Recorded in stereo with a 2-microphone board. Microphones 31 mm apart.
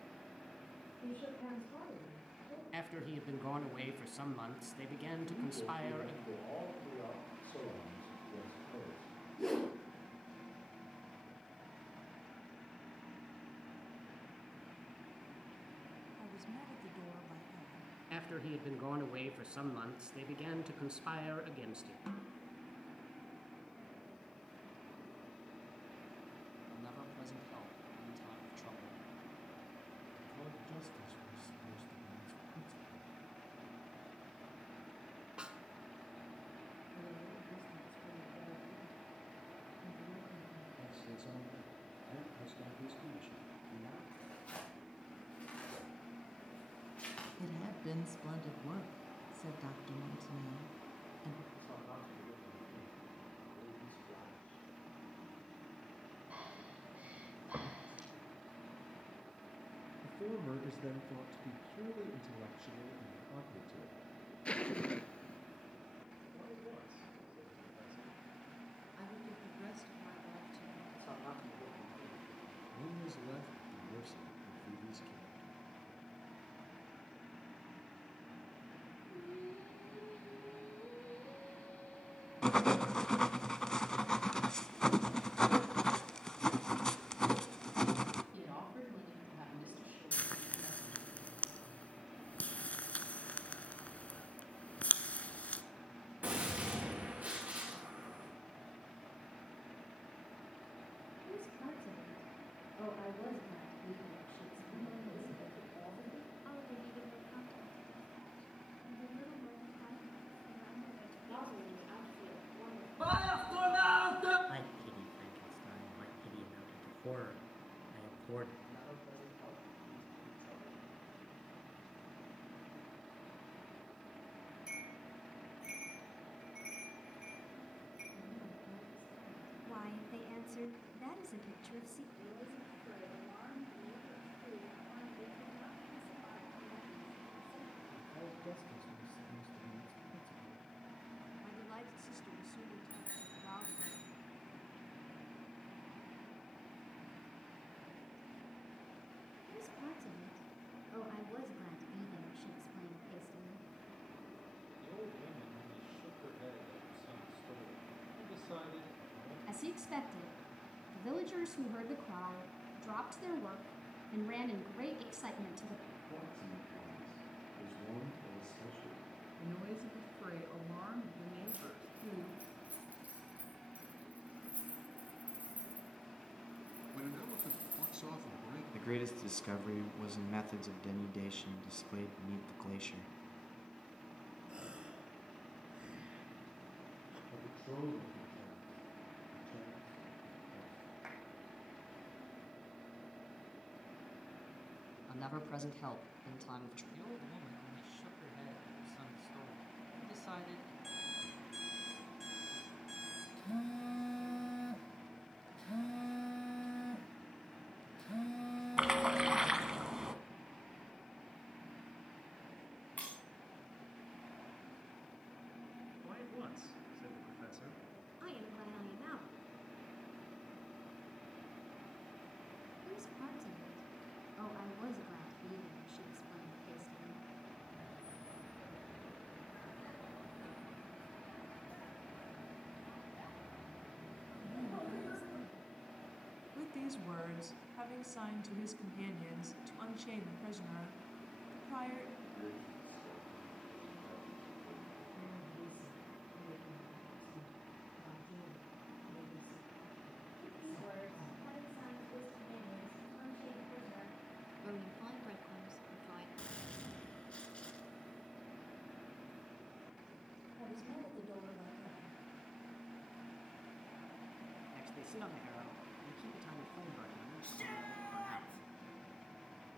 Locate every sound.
1.0 s a woman speaking: 80° left, 9 m
2.7 s a man speaking: 5° right (ahead or behind), 1.2 m
5.2 s a man speaking: 75° left (ahead or behind), 8 m
9.4 s a whoosh: 15° left (ahead or behind), 4.5 m
16.2 s a woman speaking: 15° right (ahead or behind), 1.0 m
18.1 s a man speaking: 35° right (ahead or behind), 1.4 m
22.1 s a snare drum: 10° left (ahead or behind), 1.3 m
26.7 s a man speaking: centre (ahead or behind), 1.3 m
30.2 s a man speaking: 25° left (ahead or behind), 1.8 m
35.4 s a snare drum: 35° right (ahead or behind), 0.9 m
36.9 s a woman speaking: 55° left (ahead or behind), 3 m
40.8 s a man speaking: 30° right (ahead or behind), 4.5 m
44.1 s tearing paper: 60° left (ahead or behind), 7 m
47.4 s a woman speaking: 15° left (ahead or behind), 1.1 m
51.5 s a man speaking: 75° left (ahead or behind), 7.5 m
56.3 s breathing: 60° right (ahead or behind), 4 m
60.0 s a man speaking: 25° right (ahead or behind), 1.8 m
64.5 s a zipper: 40° left (ahead or behind), 0.6 m
66.3 s a man speaking: 60° right (ahead or behind), 4 m
69.0 s a woman speaking: 5° left (ahead or behind), 3 m
70.9 s a man speaking: 70° left (ahead or behind), 6 m
72.7 s a man speaking: 5° right (ahead or behind), 1.7 m
79.0 s singing: 75° left (ahead or behind), 3.5 m
82.4 s writing: 25° left (ahead or behind), 0.6 m
88.3 s a woman speaking: 75° right (ahead or behind), 6 m
90.1 s frying: 60° left (ahead or behind), 0.6 m
96.2 s a gunshot: 70° right (ahead or behind), 5 m
101.2 s a woman speaking: 75° left (ahead or behind), 6 m
104.5 s a man speaking: 70° left (ahead or behind), 7 m
106.5 s a woman speaking: 50° left (ahead or behind), 2.5 m
111.3 s a woman speaking: 60° right (ahead or behind), 4.5 m
113.0 s a scream: 50° right (ahead or behind), 1.5 m
114.5 s a man speaking: 10° left (ahead or behind), 2 m
118.6 s a man speaking: 60° left (ahead or behind), 8.5 m
124.7 s a bell: 20° right (ahead or behind), 7 m
128.1 s a woman speaking: 80° left, 7.5 m
129.7 s a woman speaking: 10° left (ahead or behind), 1.6 m
132.2 s a woman speaking: 5° right (ahead or behind), 6 m
138.0 s a man speaking: 55° left (ahead or behind), 2.5 m
141.4 s a woman speaking: 20° left (ahead or behind), 1.1 m
142.9 s a bicycle bell: 70° left (ahead or behind), 7.5 m
149.5 s a woman speaking: 10° left (ahead or behind), 2 m
154.8 s a man speaking: 20° right (ahead or behind), 5 m
159.5 s a woman speaking: 20° right (ahead or behind), 1.1 m
165.9 s a man speaking: 45° left (ahead or behind), 4.5 m
169.4 s a woman speaking: 40° right (ahead or behind), 2 m
171.5 s keys jangling: 70° right (ahead or behind), 5 m
176.9 s a man speaking: 35° right (ahead or behind), 1.9 m
178.7 s a man speaking: 30° left (ahead or behind), 1.1 m
184.5 s a gasp: 40° right (ahead or behind), 1.1 m
187.3 s a man speaking: 60° left (ahead or behind), 3.5 m
191.0 s a clap: 15° right (ahead or behind), 6.5 m
195.1 s a man speaking: 35° left (ahead or behind), 1.1 m
196.9 s a man speaking: 5° right (ahead or behind), 1.4 m
200.8 s an alarm clock: 5° right (ahead or behind), 6 m
203.4 s a phone buzzing: 25° left (ahead or behind), 1.7 m
208.8 s a splash: 25° right (ahead or behind), 1.5 m
213.0 s breaking glass: 70° left (ahead or behind), 7 m
216.0 s a man speaking: 30° right (ahead or behind), 2 m
218.2 s a woman speaking: 30° right (ahead or behind), 1.9 m
222.8 s a woman speaking: 25° right (ahead or behind), 2 m
227.5 s laughter: 60° left (ahead or behind), 6.5 m
234.4 s a woman speaking: centre (ahead or behind), 2.5 m
236.6 s a woman speaking: 10° right (ahead or behind), 1.5 m
242.2 s a man speaking: 75° left (ahead or behind), 8.5 m
245.2 s a woman speaking: 65° left (ahead or behind), 8 m
250.4 s a woman speaking: 70° left (ahead or behind), 8 m
254.6 s a woman speaking: 30° right (ahead or behind), 1.5 m
256.4 s a gunshot: 45° left (ahead or behind), 1.4 m
260.6 s a woman speaking: centre (ahead or behind), 6 m
264.7 s a man speaking: 35° right (ahead or behind), 1.3 m
267.4 s a shout: 55° left (ahead or behind), 3 m